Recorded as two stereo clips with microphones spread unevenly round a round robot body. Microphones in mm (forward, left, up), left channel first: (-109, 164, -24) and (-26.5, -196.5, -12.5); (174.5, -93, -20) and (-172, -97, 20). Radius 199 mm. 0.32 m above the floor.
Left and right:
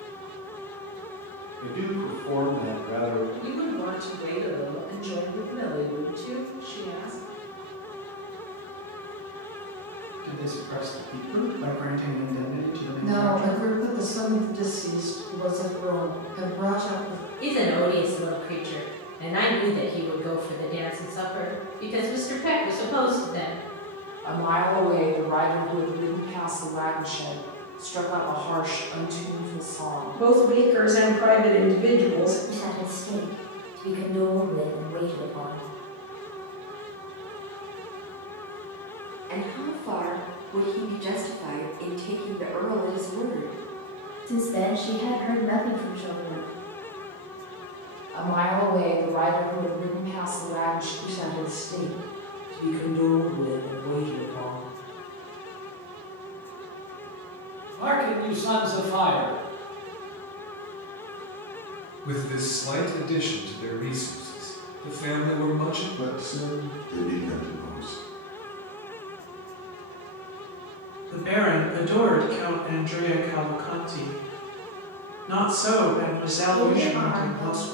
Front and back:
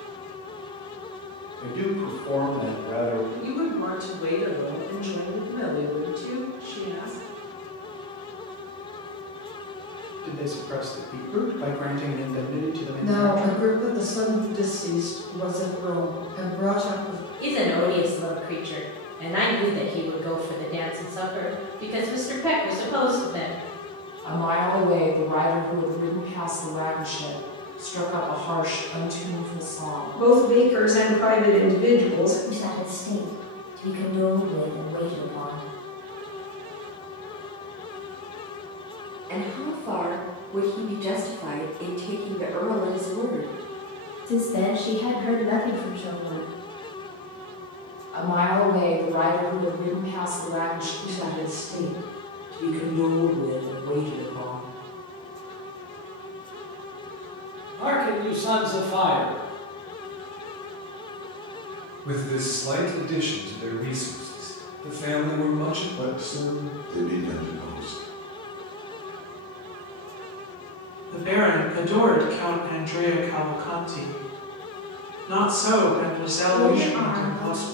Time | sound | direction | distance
1.6 | a man speaking | 60° right | 1.1 m
3.3 | a woman speaking | 5° right | 1.4 m
10.2 | a man speaking | 85° right | 1.1 m
13.0 | a woman speaking | 75° right | 1.0 m
17.4 | a woman speaking | 100° left | 1.1 m
24.2 | a woman speaking | straight ahead | 1.9 m
30.1 | a woman speaking | 5° left | 1.7 m
32.5 | a woman speaking | 50° right | 1.7 m
39.3 | a woman speaking | 100° right | 0.9 m
44.3 | a woman speaking | 30° left | 1.7 m
48.1 | a woman speaking | 25° left | 1.6 m
51.0 | a woman speaking | 130° left | 0.9 m
57.8 | a man speaking | 100° right | 1.3 m
62.0 | a man speaking | 70° left | 1.0 m
66.0 | a man speaking | 75° right | 1.1 m
71.1 | a woman speaking | 35° right | 1.8 m
76.5 | a woman speaking | 85° left | 0.8 m